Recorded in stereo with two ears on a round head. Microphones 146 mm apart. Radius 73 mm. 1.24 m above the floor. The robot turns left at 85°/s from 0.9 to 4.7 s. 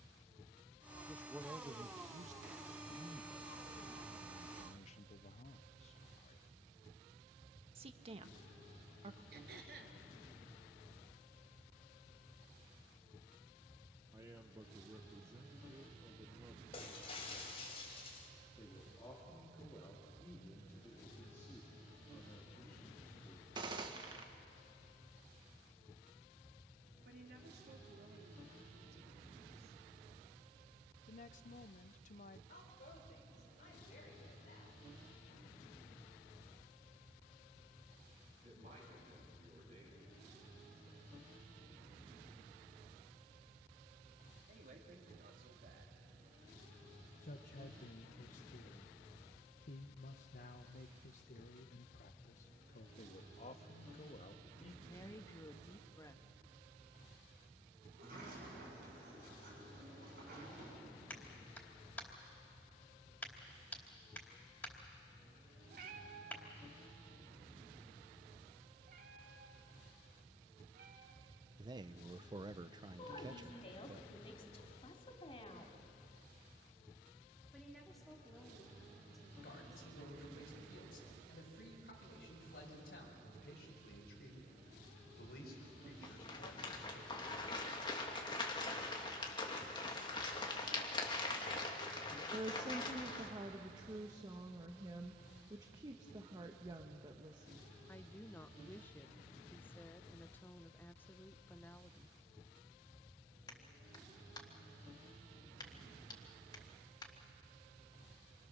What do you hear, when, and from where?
1.1 s a man speaking: 15° left, 0.6 m; by 6.4 s 70° left, 0.6 m
7.8 s a woman speaking: 35° right (ahead or behind), 1.0 m
9.3 s throat clearing: 65° right (ahead or behind), 3 m
14.1 s a man speaking: 15° right (ahead or behind), 0.8 m
16.7 s breaking glass: 35° left (ahead or behind), 3.5 m
18.6 s a man speaking: 15° left (ahead or behind), 3 m
23.6 s a gunshot: 30° right (ahead or behind), 1.5 m
27.1 s a woman speaking: 70° right (ahead or behind), 3 m
31.1 s a woman speaking: 45° left (ahead or behind), 0.6 m
32.5 s a woman speaking: 45° left (ahead or behind), 5.5 m
38.4 s a man speaking: 45° right (ahead or behind), 9.5 m
44.5 s a man speaking: 50° right (ahead or behind), 3.5 m
47.2 s a man speaking: 55° left (ahead or behind), 1.1 m
53.0 s a man speaking: 40° left (ahead or behind), 1.4 m
54.8 s a woman speaking: 20° left (ahead or behind), 1.2 m
57.9 s a sliding door: 55° right (ahead or behind), 7 m
61.1 s a clap: 10° left (ahead or behind), 2.5 m
65.7 s a cat meowing: 55° right (ahead or behind), 1.8 m
71.6 s a man speaking: 25° right (ahead or behind), 0.6 m
73.0 s a woman speaking: 35° left (ahead or behind), 2.5 m
77.5 s a woman speaking: centre (ahead or behind), 2.5 m
79.4 s a man speaking: 60° left (ahead or behind), 7.5 m
83.2 s a man speaking: 65° left (ahead or behind), 4.5 m
86.0 s a rattle: 30° left (ahead or behind), 2 m
92.3 s a woman speaking: 25° right (ahead or behind), 1.2 m
97.9 s a woman speaking: 10° left (ahead or behind), 0.6 m
103.5 s a clap: 25° left (ahead or behind), 1.8 m